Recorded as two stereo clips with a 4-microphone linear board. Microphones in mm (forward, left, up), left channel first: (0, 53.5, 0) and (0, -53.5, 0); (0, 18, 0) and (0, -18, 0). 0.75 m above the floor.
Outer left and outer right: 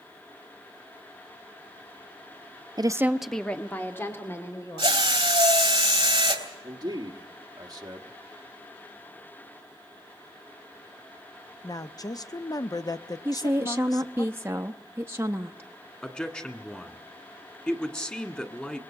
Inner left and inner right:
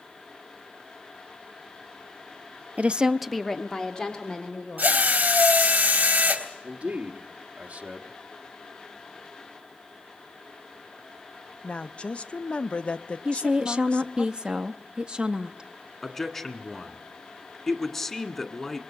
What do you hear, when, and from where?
2.8 s a woman speaking: 45° right (ahead or behind), 0.6 m; by 4.9 s 30° left (ahead or behind), 3 m
4.8 s a drill: 45° right (ahead or behind), 3.5 m
6.6 s a man speaking: 40° right (ahead or behind), 1.6 m
11.6 s a woman speaking: 40° left (ahead or behind), 0.6 m
13.2 s a woman speaking: 20° right (ahead or behind), 0.5 m
16.0 s a man speaking: 10° left (ahead or behind), 1.7 m